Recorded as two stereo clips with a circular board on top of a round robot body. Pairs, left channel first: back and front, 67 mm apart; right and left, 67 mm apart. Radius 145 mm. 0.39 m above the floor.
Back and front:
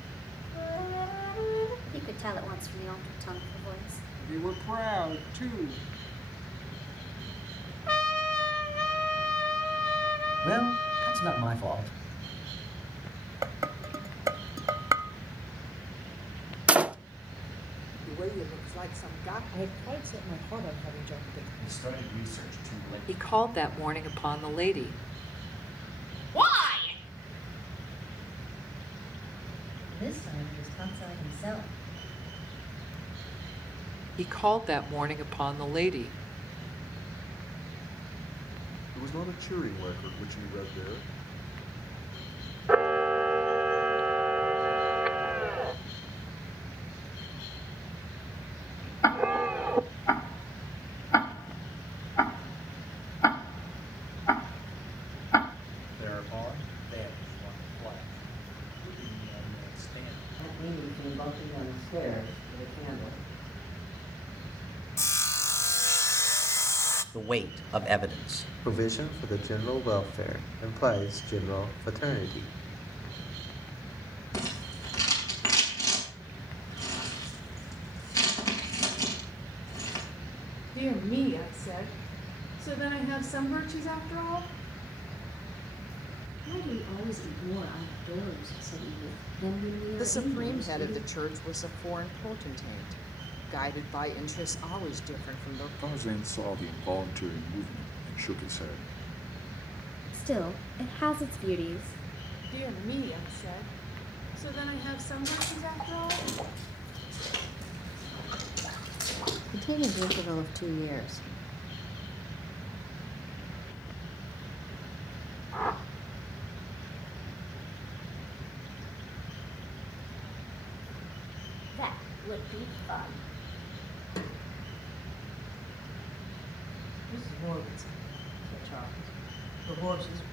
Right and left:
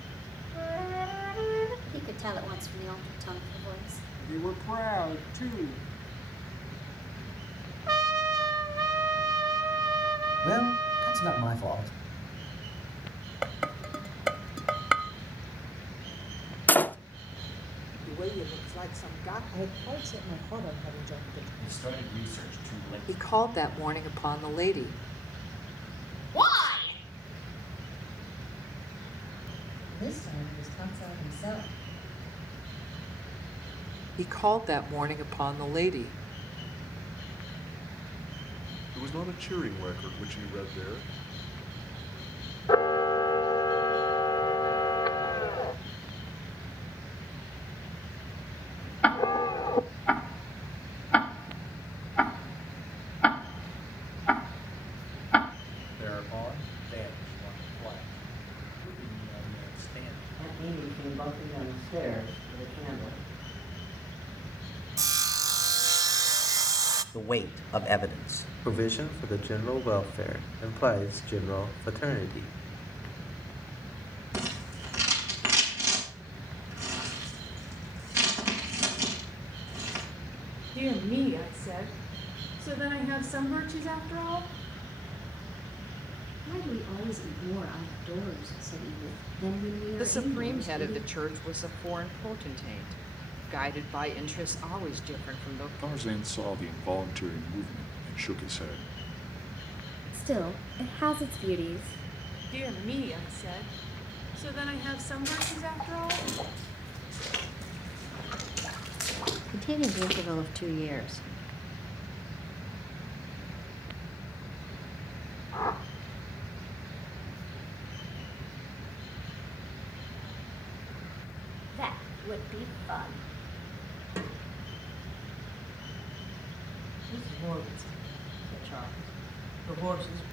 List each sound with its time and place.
0.5 s a flute: 165° left, 0.9 m
1.9 s a woman speaking: 115° left, 3 m
4.2 s a woman speaking: 80° right, 1.4 m
7.9 s a trumpet: 110° left, 2.5 m
10.4 s a man speaking: 105° right, 2 m
13.4 s dishes clattering: 10° left, 0.8 m
16.7 s a door slam: 55° right, 0.5 m
18.1 s a woman speaking: 130° right, 2.5 m
19.5 s a woman speaking: 60° left, 3 m
21.6 s a man speaking: 155° right, 5.5 m
23.1 s a woman speaking: 115° right, 1.4 m
26.4 s a shout: 125° right, 4.5 m
29.9 s a woman speaking: 110° right, 2.5 m
34.2 s a woman speaking: 70° left, 1.1 m
39.0 s a man speaking: straight behind, 1.8 m
42.7 s a camera shutter: 80° right, 0.6 m
49.0 s ticking: 160° right, 2.0 m
56.0 s a man speaking: 150° right, 4 m
60.4 s a man speaking: 155° left, 4.5 m
65.0 s sawing: 125° left, 0.6 m
67.1 s a man speaking: 85° right, 1.1 m
68.7 s a man speaking: 145° right, 1.7 m
74.3 s a rattle: 140° left, 6 m
80.8 s a woman speaking: 145° left, 2.5 m
86.5 s a woman speaking: 175° left, 8 m
90.0 s a woman speaking: 160° left, 1.3 m
95.8 s a man speaking: 175° left, 1.5 m
100.1 s a woman speaking: 125° left, 1.5 m
102.5 s a woman speaking: 175° left, 2 m
105.2 s footsteps: 160° right, 6 m; by 110.2 s 165° left, 4.5 m
109.5 s a woman speaking: 170° right, 1.3 m
115.5 s a whoosh: 120° right, 1.6 m
121.7 s a woman speaking: 145° left, 3 m
124.2 s a snare drum: 145° left, 1.0 m
127.1 s a woman speaking: 155° left, 4 m